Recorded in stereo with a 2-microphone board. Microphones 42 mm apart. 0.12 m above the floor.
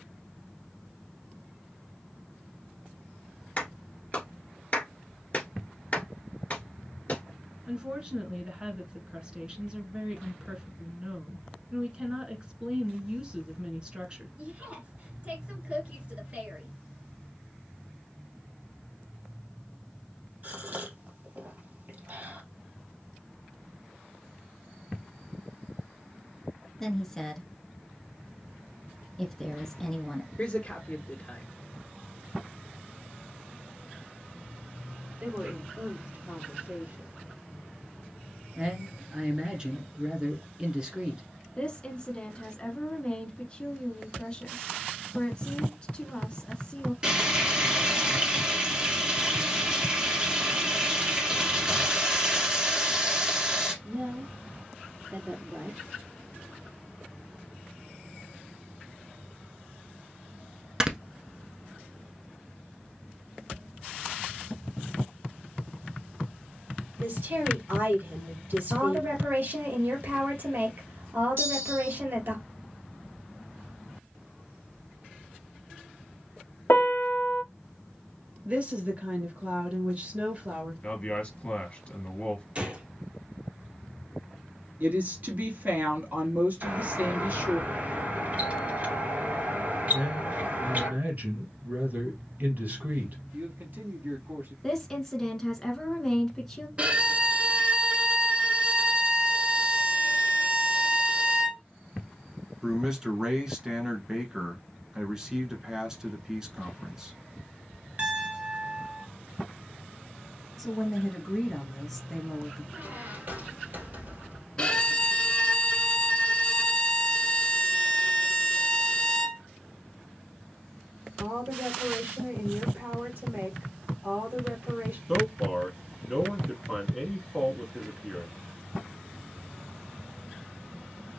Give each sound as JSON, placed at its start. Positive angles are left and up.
{"t": 3.6, "sound": "a clap", "side_deg": 35, "distance_m": 1.4}
{"t": 7.7, "sound": "a woman speaking", "side_deg": -20, "distance_m": 1.2}
{"t": 14.4, "sound": "a woman speaking", "side_deg": -35, "distance_m": 1.8}
{"t": 20.4, "sound": "a gasp", "side_deg": -45, "distance_m": 2.5}
{"t": 26.8, "sound": "a woman speaking", "side_deg": 10, "distance_m": 1.1}
{"t": 30.4, "sound": "a man speaking", "side_deg": 20, "distance_m": 1.9}
{"t": 35.2, "sound": "a woman speaking", "side_deg": -40, "distance_m": 2.5}
{"t": 38.5, "sound": "a man speaking", "side_deg": -20, "distance_m": 1.3}
{"t": 41.6, "sound": "a woman speaking", "side_deg": 25, "distance_m": 1.4}
{"t": 47.0, "sound": "frying", "side_deg": -25, "distance_m": 1.7}
{"t": 53.8, "sound": "a woman speaking", "side_deg": -40, "distance_m": 2.0}
{"t": 60.8, "sound": "snoring", "side_deg": -20, "distance_m": 0.7}
{"t": 67.0, "sound": "a woman speaking", "side_deg": -50, "distance_m": 2.5}
{"t": 68.7, "sound": "a woman speaking", "side_deg": -60, "distance_m": 2.5}
{"t": 71.4, "sound": "a bell", "side_deg": -65, "distance_m": 2.5}
{"t": 76.7, "sound": "a piano", "side_deg": 60, "distance_m": 1.0}
{"t": 78.5, "sound": "a woman speaking", "side_deg": -35, "distance_m": 2.0}
{"t": 80.8, "sound": "a man speaking", "side_deg": 30, "distance_m": 2.0}
{"t": 82.5, "sound": "a gunshot", "side_deg": -35, "distance_m": 0.9}
{"t": 84.8, "sound": "a woman speaking", "side_deg": -45, "distance_m": 2.5}
{"t": 86.6, "sound": "a doorbell", "side_deg": -35, "distance_m": 3.0}
{"t": 89.9, "sound": "a man speaking", "side_deg": -45, "distance_m": 2.5}
{"t": 93.3, "sound": "a man speaking", "side_deg": -55, "distance_m": 2.0}
{"t": 94.6, "sound": "a woman speaking", "side_deg": 10, "distance_m": 1.1}
{"t": 96.8, "sound": "a violin", "side_deg": -30, "distance_m": 0.9}
{"t": 102.6, "sound": "a man speaking", "side_deg": -15, "distance_m": 1.1}
{"t": 108.0, "sound": "a piano", "side_deg": -35, "distance_m": 2.0}
{"t": 110.6, "sound": "a woman speaking", "side_deg": 0, "distance_m": 1.5}
{"t": 112.7, "sound": "a squeak", "side_deg": -50, "distance_m": 2.5}
{"t": 114.6, "sound": "a violin", "side_deg": 20, "distance_m": 1.1}
{"t": 121.2, "sound": "a woman speaking", "side_deg": -55, "distance_m": 2.5}
{"t": 125.1, "sound": "a man speaking", "side_deg": -5, "distance_m": 1.1}